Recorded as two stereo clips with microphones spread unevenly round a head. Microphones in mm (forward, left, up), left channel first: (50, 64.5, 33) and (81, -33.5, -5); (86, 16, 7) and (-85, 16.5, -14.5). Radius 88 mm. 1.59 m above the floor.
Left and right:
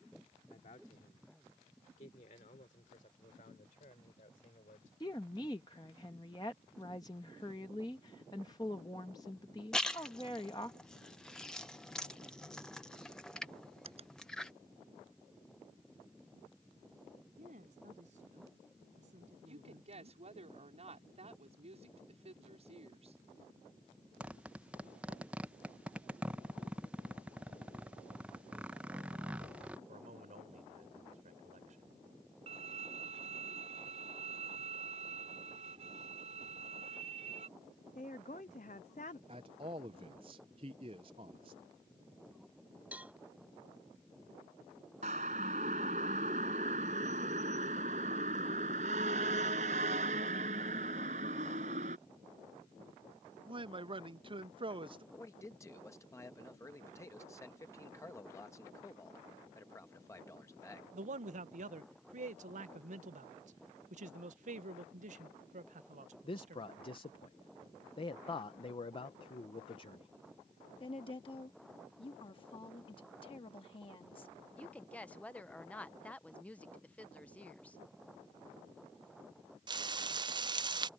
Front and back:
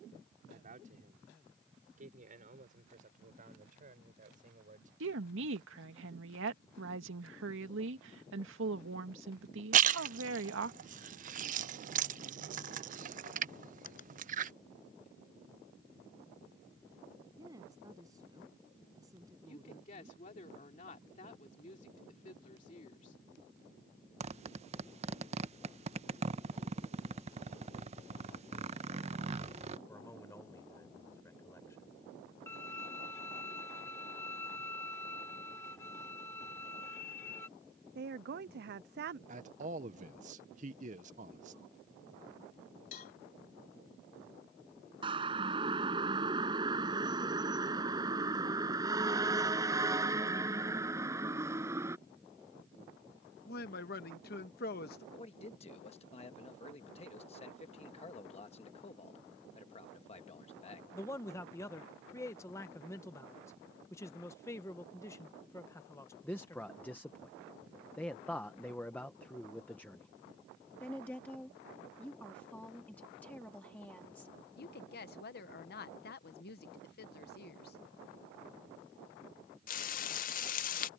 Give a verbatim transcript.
About to him. Gave me an almost imperceptible bound and turned without saying a word to Dear me, cried Henriette, rising hurriedly and full of warm sympathy. How very awkward. Yes, that is so, assented You can guess whether or not that was music to the fiddler's ears. For a moment only I lost recollection. They are going to have Sam. At all events, he is honest. Why am I running to and fro as... What he did do was to buy up enough early potatoes to send fifteen carload lots into Cobalt at a profit of five dollars a bag. The one without the other creates a lack of mental balance, which is the most favorable condition for a pathological... This brought disappointment. They had thought they were about through with the journey. Benedetto, you are falling into terrible hands. You can guess whether or not that was music to the fiddler's ears.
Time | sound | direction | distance
0.5 | a man speaking | 135° left | ?
5.0 | a woman speaking | 170° left | ?
9.7 | a splash | 160° left | ?
13.8 | a finger snap | 45° right | ?
17.4 | a woman speaking | 105° right | ?
19.4 | a woman speaking | 50° right | ?
24.2 | a zipper | 175° left | ?
29.9 | a man speaking | 75° right | ?
32.5 | a violin | 60° right | ?
38.0 | a woman speaking | 145° left | ?
39.3 | a man speaking | 130° right | ?
42.9 | a cowbell | 15° left | ?
45.0 | a siren | 115° right | ?
53.5 | a man speaking | 30° right | ?
55.1 | a man speaking | 55° left | ?
60.9 | a man speaking | 70° right | ?
66.2 | a man speaking | 80° left | ?
70.8 | a woman speaking | 80° left | ?
74.6 | a woman speaking | 30° left | ?
79.7 | frying | 15° right | ?